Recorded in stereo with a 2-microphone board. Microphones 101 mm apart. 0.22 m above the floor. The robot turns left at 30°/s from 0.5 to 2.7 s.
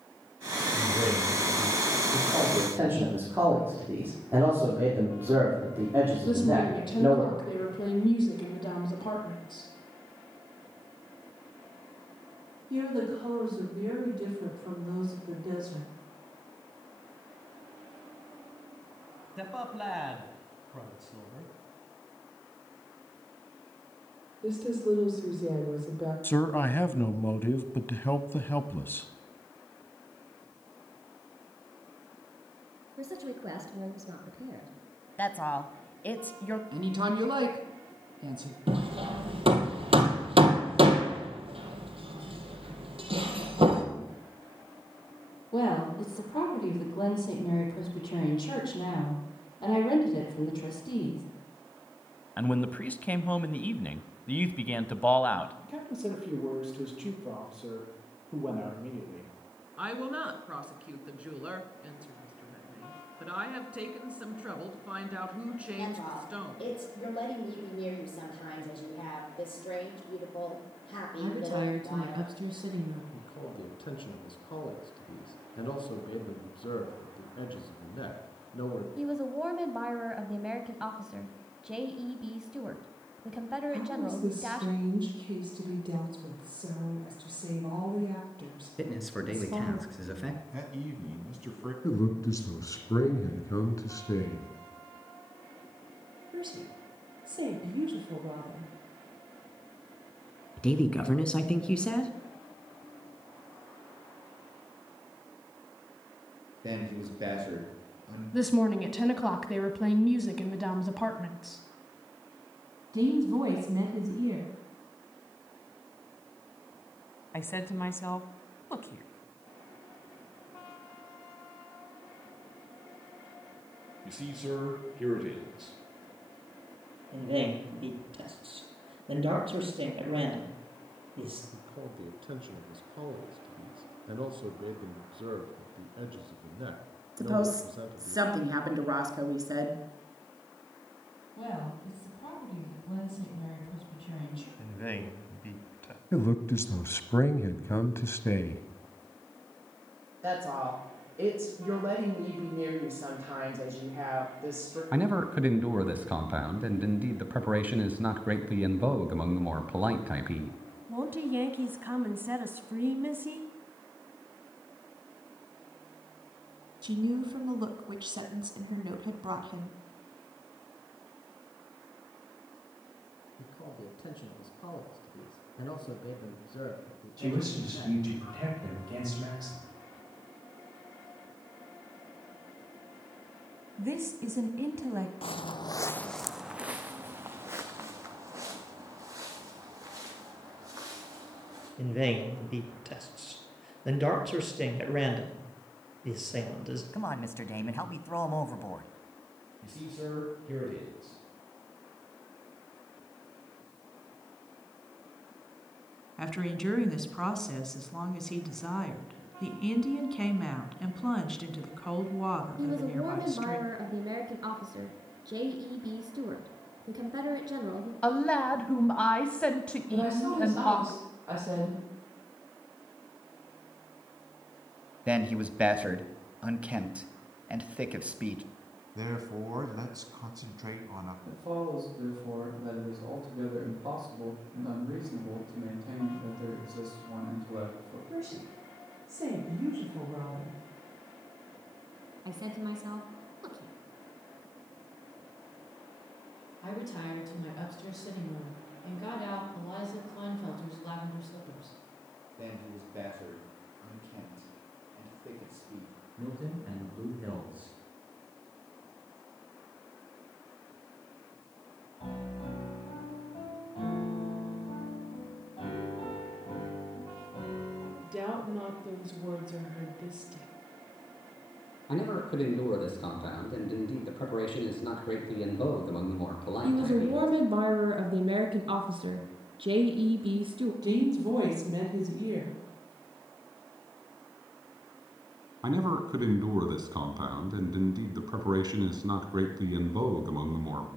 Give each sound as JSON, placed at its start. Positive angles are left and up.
{"t": 0.7, "sound": "a man speaking", "azimuth_deg": 0, "distance_m": 3.5}
{"t": 2.1, "sound": "a man speaking", "side_deg": -5, "distance_m": 9.0}
{"t": 6.2, "sound": "a woman speaking", "side_deg": 55, "distance_m": 8.0}
{"t": 12.7, "sound": "a woman speaking", "side_deg": -50, "distance_m": 10.0}
{"t": 19.4, "sound": "a man speaking", "side_deg": -5, "distance_m": 1.8}
{"t": 24.4, "sound": "a woman speaking", "side_deg": -5, "distance_m": 6.0}
{"t": 26.2, "sound": "a man speaking", "side_deg": 25, "distance_m": 1.1}
{"t": 33.0, "sound": "a woman speaking", "side_deg": -35, "distance_m": 3.5}
{"t": 35.2, "sound": "a woman speaking", "side_deg": 20, "distance_m": 1.2}
{"t": 36.7, "sound": "a woman speaking", "side_deg": -55, "distance_m": 3.0}
{"t": 38.7, "sound": "hammering", "side_deg": -80, "distance_m": 2.5}
{"t": 45.5, "sound": "a woman speaking", "side_deg": 55, "distance_m": 7.5}
{"t": 52.4, "sound": "a man speaking", "side_deg": 15, "distance_m": 0.9}
{"t": 55.6, "sound": "a man speaking", "side_deg": -5, "distance_m": 5.5}
{"t": 59.8, "sound": "a woman speaking", "side_deg": -15, "distance_m": 2.5}
{"t": 65.8, "sound": "a woman speaking", "side_deg": 70, "distance_m": 8.0}
{"t": 71.2, "sound": "a woman speaking", "side_deg": -60, "distance_m": 2.5}
{"t": 73.1, "sound": "a man speaking", "side_deg": 65, "distance_m": 3.0}
{"t": 79.0, "sound": "a woman speaking", "side_deg": -5, "distance_m": 1.5}
{"t": 83.7, "sound": "a woman speaking", "side_deg": -50, "distance_m": 7.0}
{"t": 88.8, "sound": "a man speaking", "side_deg": 0, "distance_m": 3.0}
{"t": 90.5, "sound": "a man speaking", "side_deg": -10, "distance_m": 2.0}
{"t": 91.8, "sound": "a man speaking", "side_deg": 35, "distance_m": 3.0}
{"t": 96.3, "sound": "a woman speaking", "side_deg": -55, "distance_m": 4.5}
{"t": 100.6, "sound": "a woman speaking", "side_deg": 10, "distance_m": 2.0}
{"t": 106.6, "sound": "a man speaking", "side_deg": -45, "distance_m": 5.5}
{"t": 108.3, "sound": "a woman speaking", "side_deg": 0, "distance_m": 1.2}
{"t": 112.9, "sound": "a woman speaking", "side_deg": -40, "distance_m": 2.0}
{"t": 117.3, "sound": "a woman speaking", "side_deg": 25, "distance_m": 1.4}
{"t": 124.0, "sound": "a man speaking", "side_deg": -5, "distance_m": 5.0}
{"t": 127.1, "sound": "a man speaking", "side_deg": -70, "distance_m": 4.0}
{"t": 131.5, "sound": "a man speaking", "side_deg": -65, "distance_m": 2.5}
{"t": 137.2, "sound": "a woman speaking", "side_deg": -40, "distance_m": 2.5}
{"t": 141.4, "sound": "a woman speaking", "side_deg": 70, "distance_m": 9.0}
{"t": 144.6, "sound": "a man speaking", "side_deg": 20, "distance_m": 1.5}
{"t": 146.1, "sound": "a man speaking", "side_deg": 25, "distance_m": 1.1}
{"t": 150.2, "sound": "a woman speaking", "side_deg": -25, "distance_m": 9.0}
{"t": 154.9, "sound": "a man speaking", "side_deg": -15, "distance_m": 1.0}
{"t": 160.9, "sound": "a woman speaking", "side_deg": -25, "distance_m": 1.3}
{"t": 166.8, "sound": "a woman speaking", "side_deg": -55, "distance_m": 2.0}
{"t": 173.4, "sound": "a man speaking", "side_deg": 60, "distance_m": 2.5}
{"t": 177.2, "sound": "a man speaking", "side_deg": -45, "distance_m": 10.0}
{"t": 183.8, "sound": "a woman speaking", "side_deg": -30, "distance_m": 1.5}
{"t": 185.2, "sound": "footsteps", "side_deg": 80, "distance_m": 0.8}
{"t": 191.8, "sound": "a man speaking", "side_deg": 0, "distance_m": 4.0}
{"t": 196.9, "sound": "a man speaking", "side_deg": 25, "distance_m": 1.2}
{"t": 199.6, "sound": "a man speaking", "side_deg": 0, "distance_m": 6.0}
{"t": 206.2, "sound": "a woman speaking", "side_deg": 5, "distance_m": 2.0}
{"t": 212.6, "sound": "a woman speaking", "side_deg": -45, "distance_m": 3.0}
{"t": 218.0, "sound": "a woman speaking", "side_deg": 10, "distance_m": 1.2}
{"t": 219.9, "sound": "a woman speaking", "side_deg": -25, "distance_m": 9.5}
{"t": 225.1, "sound": "a man speaking", "side_deg": -15, "distance_m": 1.3}
{"t": 228.9, "sound": "a man speaking", "side_deg": -45, "distance_m": 2.0}
{"t": 231.2, "sound": "a man speaking", "side_deg": -45, "distance_m": 9.5}
{"t": 238.1, "sound": "a woman speaking", "side_deg": -35, "distance_m": 9.5}
{"t": 242.2, "sound": "a woman speaking", "side_deg": -45, "distance_m": 2.5}
{"t": 246.6, "sound": "a woman speaking", "side_deg": 40, "distance_m": 6.0}
{"t": 252.4, "sound": "a man speaking", "side_deg": -25, "distance_m": 7.5}
{"t": 256.2, "sound": "a man speaking", "side_deg": -15, "distance_m": 9.0}
{"t": 262.0, "sound": "a piano", "side_deg": 80, "distance_m": 5.0}
{"t": 268.0, "sound": "a woman speaking", "side_deg": -10, "distance_m": 5.0}
{"t": 271.9, "sound": "a man speaking", "side_deg": 65, "distance_m": 6.5}
{"t": 276.6, "sound": "a woman speaking", "side_deg": -65, "distance_m": 3.5}
{"t": 280.8, "sound": "a woman speaking", "side_deg": -45, "distance_m": 6.0}
{"t": 285.6, "sound": "a man speaking", "side_deg": -45, "distance_m": 2.5}